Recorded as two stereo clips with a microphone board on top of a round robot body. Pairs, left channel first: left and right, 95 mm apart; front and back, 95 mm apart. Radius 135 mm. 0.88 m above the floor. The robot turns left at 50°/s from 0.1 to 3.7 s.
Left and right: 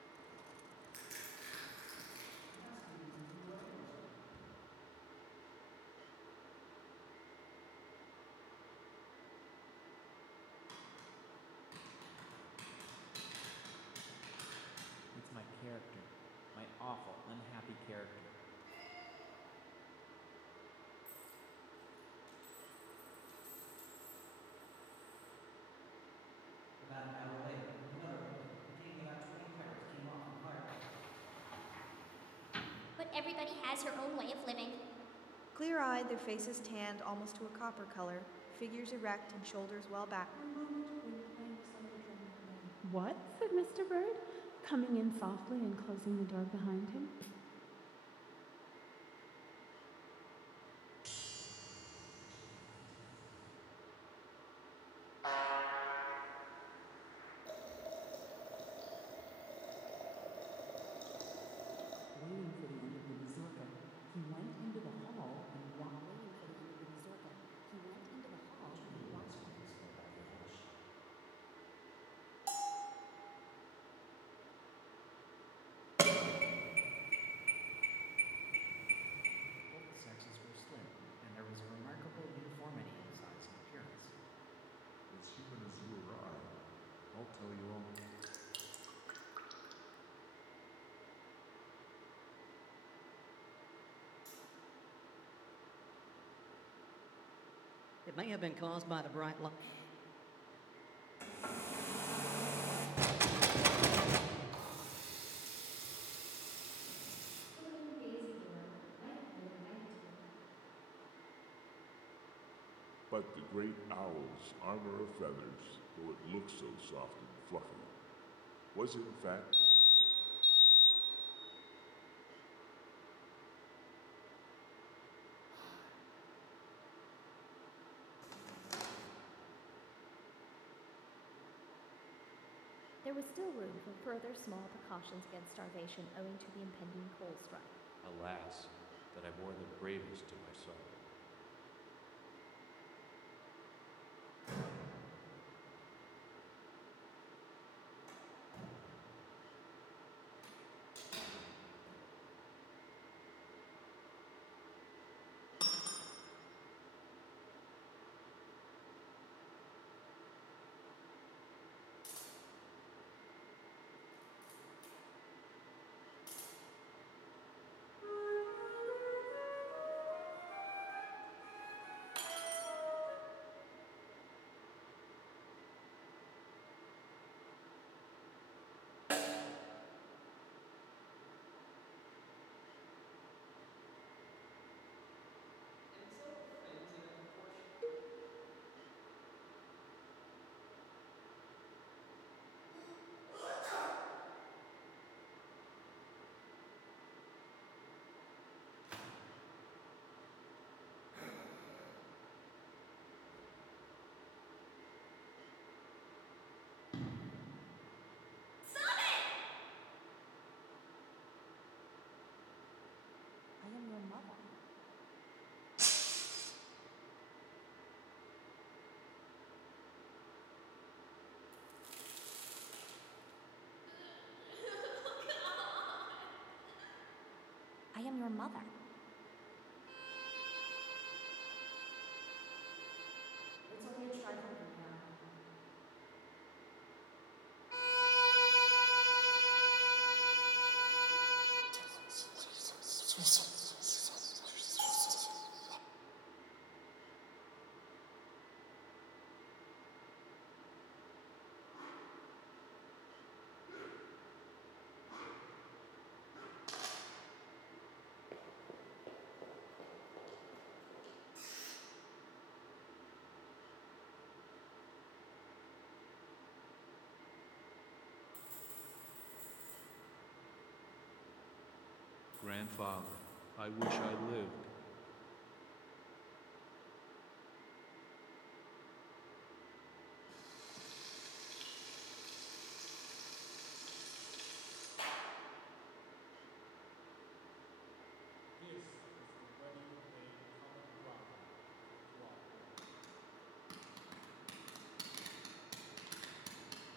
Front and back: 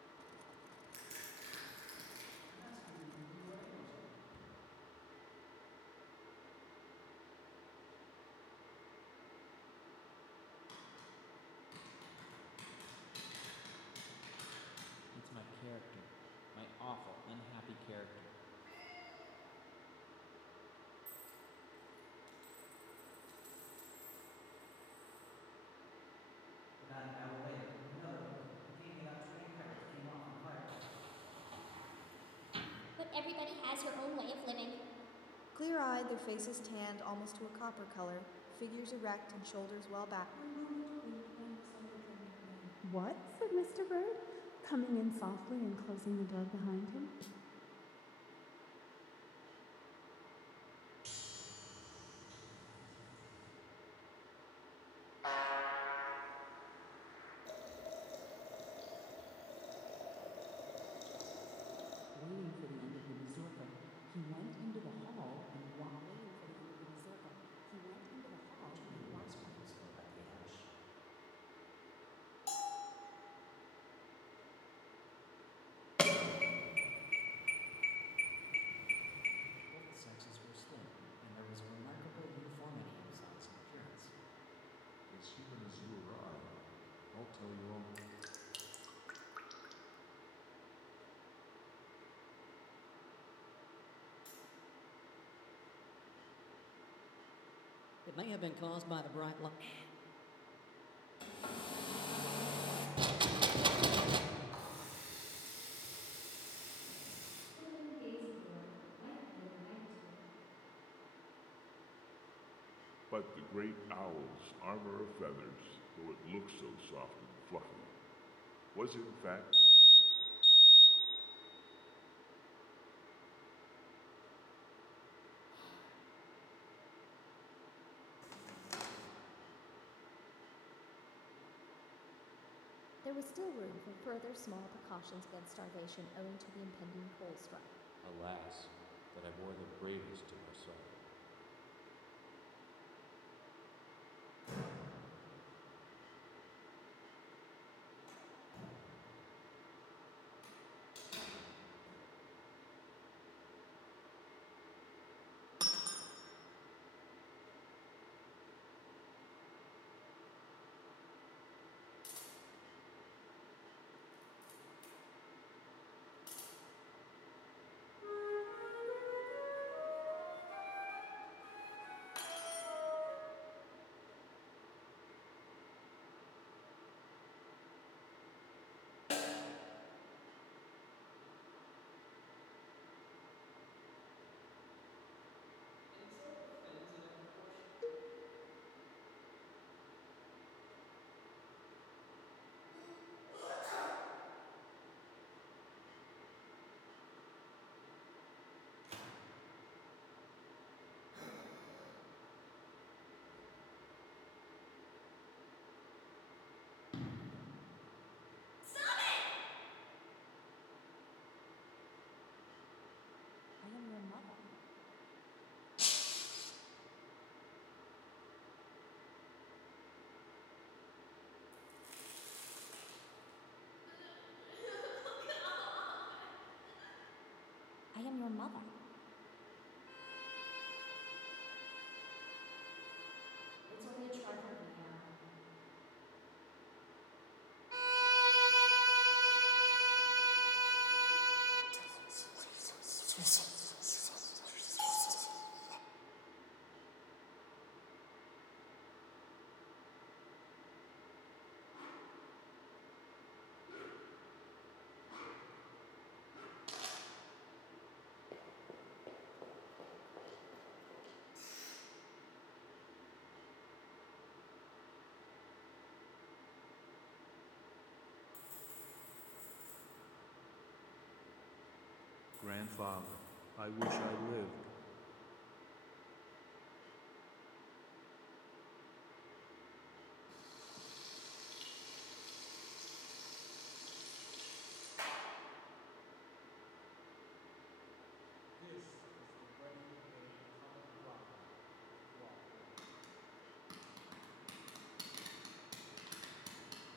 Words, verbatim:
It's my character, my awful, unhappy character. About an hour later, another containing about twenty credits came off and fired. But everybody has her own way of living. Clear-eyed, their faces tanned almost to a copper color, figures erect and shoulders well back. What? Said Mister Bird, coming in softly and closing the door behind him. Waiting for the end of the mazurka, he went into the hall and while waiting for the end of the mazurka, he went into the hall and watched people spoke up the edge. Both sexes were slim, and there was a remarkable uniformity in his eyes and appearance. As human as you or I, I'll tell you all. It may have been caused by the bright light. But the great owl's armor of feathers, though it looked so soft and fluffy, was in fact There was still room for further small precautions against starvation owing to the impending coal strike. Alas, that I bore the bravest to my soul. I am your mother. I am your mother. It's only a trifle now. Grandfather, I wish I lived. This is the wedding day of Rock.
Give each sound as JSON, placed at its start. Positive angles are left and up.
{"t": 0.9, "sound": "a crack", "azimuth_deg": -170, "distance_m": 3.0}
{"t": 2.5, "sound": "a man speaking", "azimuth_deg": 100, "distance_m": 4.0}
{"t": 4.3, "sound": "a cupboard door", "azimuth_deg": 30, "distance_m": 1.9}
{"t": 10.7, "sound": "tapping", "azimuth_deg": -30, "distance_m": 4.0}
{"t": 15.2, "sound": "a man speaking", "azimuth_deg": 25, "distance_m": 0.6}
{"t": 18.6, "sound": "a cat meowing", "azimuth_deg": -105, "distance_m": 2.5}
{"t": 21.1, "sound": "a dropped coin", "azimuth_deg": 135, "distance_m": 2.5}
{"t": 26.8, "sound": "a man speaking", "azimuth_deg": -45, "distance_m": 3.0}
{"t": 30.7, "sound": "a sliding door", "azimuth_deg": 165, "distance_m": 0.8}
{"t": 33.0, "sound": "a woman speaking", "azimuth_deg": 180, "distance_m": 0.9}
{"t": 35.5, "sound": "a woman speaking", "azimuth_deg": 15, "distance_m": 0.6}
{"t": 40.4, "sound": "a woman speaking", "azimuth_deg": -10, "distance_m": 2.5}
{"t": 42.8, "sound": "a woman speaking", "azimuth_deg": -20, "distance_m": 0.6}
{"t": 47.2, "sound": "a snare drum", "azimuth_deg": 20, "distance_m": 0.5}
{"t": 51.0, "sound": "a chime", "azimuth_deg": -175, "distance_m": 0.9}
{"t": 55.2, "sound": "a buzzer", "azimuth_deg": 45, "distance_m": 1.6}
{"t": 57.5, "sound": "boiling", "azimuth_deg": 15, "distance_m": 1.4}
{"t": 62.1, "sound": "a woman speaking", "azimuth_deg": 150, "distance_m": 1.0}
{"t": 66.0, "sound": "a woman speaking", "azimuth_deg": -120, "distance_m": 1.0}
{"t": 68.6, "sound": "a man speaking", "azimuth_deg": 90, "distance_m": 3.0}
{"t": 72.5, "sound": "a bell", "azimuth_deg": -20, "distance_m": 0.7}
{"t": 76.0, "sound": "an alarm", "azimuth_deg": -70, "distance_m": 1.5}
{"t": 79.7, "sound": "a man speaking", "azimuth_deg": 15, "distance_m": 1.3}
{"t": 85.1, "sound": "a man speaking", "azimuth_deg": 30, "distance_m": 1.0}
{"t": 88.0, "sound": "dripping", "azimuth_deg": -95, "distance_m": 1.2}
{"t": 94.2, "sound": "a dropped coin", "azimuth_deg": 35, "distance_m": 5.5}
{"t": 98.1, "sound": "a man speaking", "azimuth_deg": -10, "distance_m": 0.5}
{"t": 99.6, "sound": "whispering", "azimuth_deg": 85, "distance_m": 0.7}
{"t": 101.2, "sound": "a hair dryer", "azimuth_deg": 25, "distance_m": 1.1}
{"t": 103.0, "sound": "a rattle", "azimuth_deg": -150, "distance_m": 0.6}
{"t": 104.5, "sound": "a running tap", "azimuth_deg": -110, "distance_m": 1.8}
{"t": 107.5, "sound": "a woman speaking", "azimuth_deg": 15, "distance_m": 5.5}
{"t": 113.1, "sound": "a man speaking", "azimuth_deg": -105, "distance_m": 0.6}
{"t": 119.5, "sound": "a fire alarm", "azimuth_deg": 95, "distance_m": 1.5}
{"t": 125.5, "sound": "whispering", "azimuth_deg": -40, "distance_m": 0.9}
{"t": 128.2, "sound": "a crack", "azimuth_deg": 50, "distance_m": 1.2}
{"t": 133.0, "sound": "a woman speaking", "azimuth_deg": 20, "distance_m": 0.5}
{"t": 138.0, "sound": "a man speaking", "azimuth_deg": -175, "distance_m": 0.9}
{"t": 144.4, "sound": "a door slam", "azimuth_deg": -30, "distance_m": 5.0}
{"t": 150.9, "sound": "a door slam", "azimuth_deg": 25, "distance_m": 5.0}
{"t": 155.6, "sound": "breaking glass", "azimuth_deg": 135, "distance_m": 0.9}
{"t": 162.0, "sound": "a camera shutter", "azimuth_deg": 45, "distance_m": 2.0}
{"t": 168.0, "sound": "a flute", "azimuth_deg": 25, "distance_m": 2.5}
{"t": 172.2, "sound": "cutlery clinking", "azimuth_deg": -50, "distance_m": 0.9}
{"t": 179.1, "sound": "a snare drum", "azimuth_deg": -15, "distance_m": 0.8}
{"t": 185.9, "sound": "a man speaking", "azimuth_deg": -175, "distance_m": 2.5}
{"t": 187.8, "sound": "a cowbell", "azimuth_deg": 30, "distance_m": 0.8}
{"t": 192.7, "sound": "a sneeze", "azimuth_deg": -5, "distance_m": 4.5}
{"t": 198.8, "sound": "a gunshot", "azimuth_deg": -170, "distance_m": 1.0}
{"t": 201.1, "sound": "breathing", "azimuth_deg": -155, "distance_m": 1.3}
{"t": 206.9, "sound": "an explosion", "azimuth_deg": 40, "distance_m": 1.4}
{"t": 208.6, "sound": "a shout", "azimuth_deg": -10, "distance_m": 3.0}
{"t": 213.6, "sound": "a woman speaking", "azimuth_deg": -40, "distance_m": 0.7}
{"t": 215.8, "sound": "breaking glass", "azimuth_deg": -25, "distance_m": 0.7}
{"t": 221.5, "sound": "a crack", "azimuth_deg": -115, "distance_m": 1.8}
{"t": 223.9, "sound": "crying", "azimuth_deg": -50, "distance_m": 1.5}
{"t": 227.9, "sound": "a woman speaking", "azimuth_deg": 5, "distance_m": 0.6}
{"t": 229.9, "sound": "a violin", "azimuth_deg": -70, "distance_m": 0.8}
{"t": 233.7, "sound": "a woman speaking", "azimuth_deg": -160, "distance_m": 2.5}
{"t": 237.7, "sound": "a violin", "azimuth_deg": 135, "distance_m": 0.9}
{"t": 241.7, "sound": "whispering", "azimuth_deg": -55, "distance_m": 0.6}
{"t": 244.8, "sound": "a bell", "azimuth_deg": -90, "distance_m": 1.9}
{"t": 251.7, "sound": "a whoosh", "azimuth_deg": 40, "distance_m": 1.8}
{"t": 256.7, "sound": "crushing", "azimuth_deg": -150, "distance_m": 0.9}
{"t": 258.3, "sound": "running footsteps", "azimuth_deg": -15, "distance_m": 0.8}
{"t": 261.4, "sound": "a squeak", "azimuth_deg": -20, "distance_m": 5.0}
{"t": 268.3, "sound": "keys jangling", "azimuth_deg": -10, "distance_m": 3.5}
{"t": 272.4, "sound": "a man speaking", "azimuth_deg": 160, "distance_m": 0.5}
{"t": 273.8, "sound": "a thud", "azimuth_deg": 135, "distance_m": 3.0}
{"t": 280.3, "sound": "frying", "azimuth_deg": 5, "distance_m": 0.8}
{"t": 285.0, "sound": "a clap", "azimuth_deg": 120, "distance_m": 3.5}
{"t": 288.6, "sound": "a man speaking", "azimuth_deg": -125, "distance_m": 1.4}
{"t": 292.8, "sound": "tapping", "azimuth_deg": -135, "distance_m": 1.5}